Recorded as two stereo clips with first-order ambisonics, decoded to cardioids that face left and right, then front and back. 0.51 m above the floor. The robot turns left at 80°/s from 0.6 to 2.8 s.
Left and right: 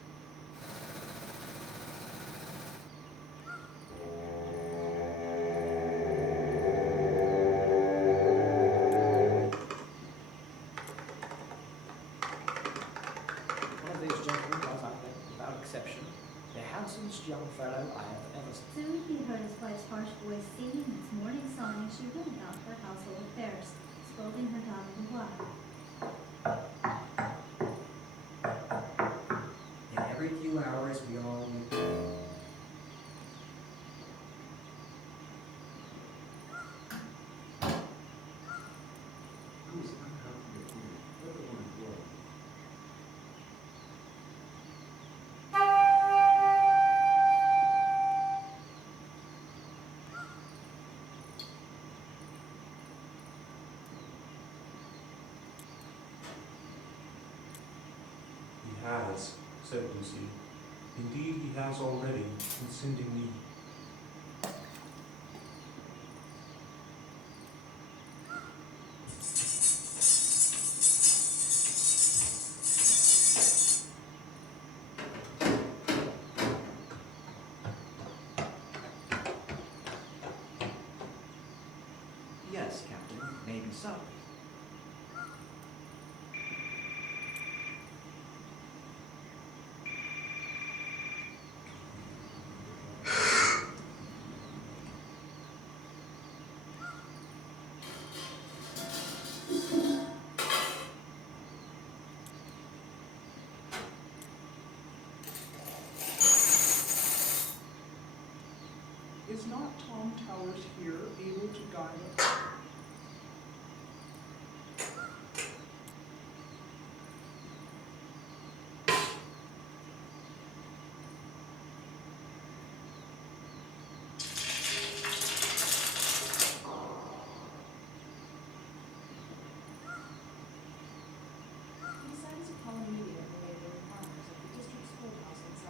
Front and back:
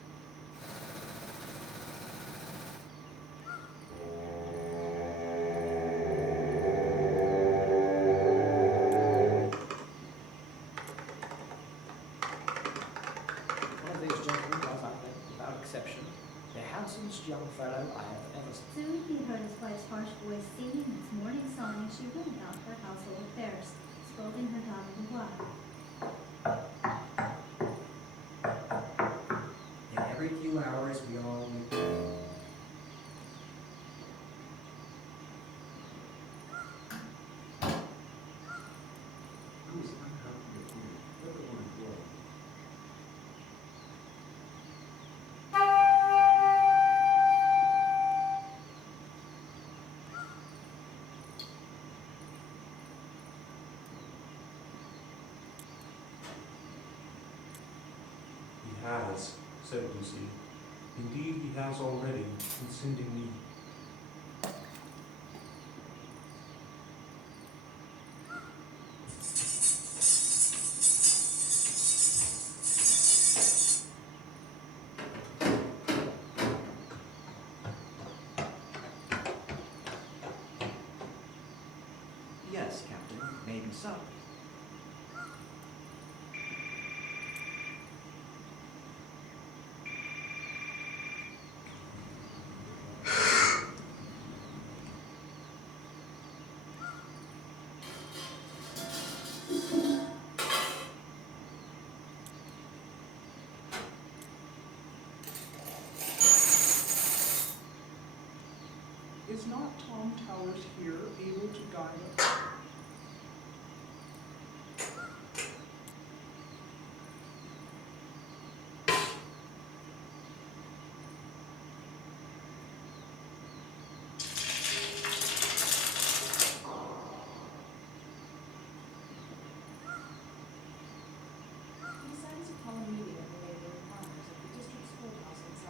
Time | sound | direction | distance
3.9 | singing | 110° left | 1.7 m
9.5 | typing on a keyboard | 140° right | 0.5 m
13.8 | a man speaking | 25° right | 0.7 m
18.7 | a woman speaking | 45° right | 0.8 m
25.4 | knocking | 55° right | 0.7 m
29.9 | a man speaking | 145° left | 2 m
31.7 | a piano | 110° left | 1.1 m
36.9 | a door slam | 40° right | 2 m
39.6 | a man speaking | 150° right | 1.3 m
45.5 | a flute | 25° right | 0.6 m
51.4 | cutlery clinking | 55° left | 1.0 m
56.2 | a whoosh | 35° left | 1.2 m
58.6 | a man speaking | 45° right | 2 m
62.4 | a camera shutter | 85° left | 1.9 m
64.4 | a splash | 140° right | 0.5 m
69.1 | a bell | 105° left | 1.2 m
75.0 | a rattle | 55° left | 1.1 m
76.9 | running footsteps | 80° right | 1.3 m
82.5 | a man speaking | 145° right | 0.7 m
86.3 | a phone ringing | 105° left | 1.6 m
91.7 | breathing | 10° left | 0.8 m
97.8 | dishes clattering | 85° left | 1.2 m
103.7 | a whoosh | 145° right | 1.3 m
105.2 | a dropped coin | 140° left | 0.8 m
109.3 | a woman speaking | 150° right | 0.7 m
112.2 | a clap | 35° left | 0.9 m
114.8 | a camera shutter | 75° right | 1.9 m
118.9 | a snare drum | 45° right | 0.8 m
124.2 | frying | 20° left | 1.2 m
126.6 | an explosion | 155° right | 1.7 m
132.0 | a woman speaking | 85° left | 0.7 m